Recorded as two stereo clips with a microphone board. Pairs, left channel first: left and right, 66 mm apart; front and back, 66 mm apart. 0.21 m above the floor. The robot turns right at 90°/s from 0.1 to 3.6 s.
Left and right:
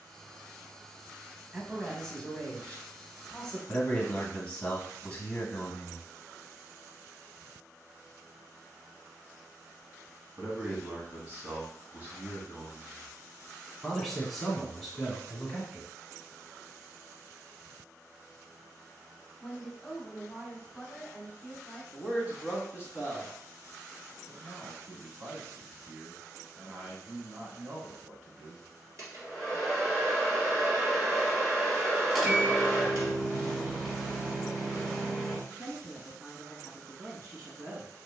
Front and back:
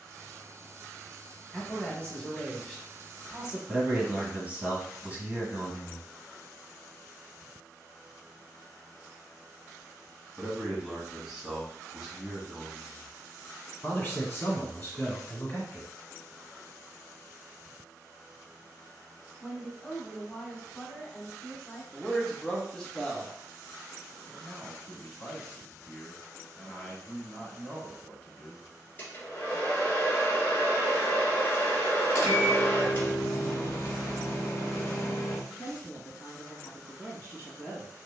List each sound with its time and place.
1.5 s a man speaking: 20° right, 1.1 m; by 3.6 s 165° left, 1.1 m
3.7 s a man speaking: 145° left, 1.3 m
10.4 s a man speaking: 95° right, 1.2 m
13.8 s a man speaking: 5° left, 1.6 m
19.4 s a woman speaking: 25° left, 1.2 m
21.9 s a man speaking: 65° right, 1.3 m
24.3 s a man speaking: 55° right, 1.6 m
29.0 s a hair dryer: 60° right, 1.8 m
32.1 s a microwave: 5° right, 1.2 m
35.5 s a woman speaking: 80° right, 1.7 m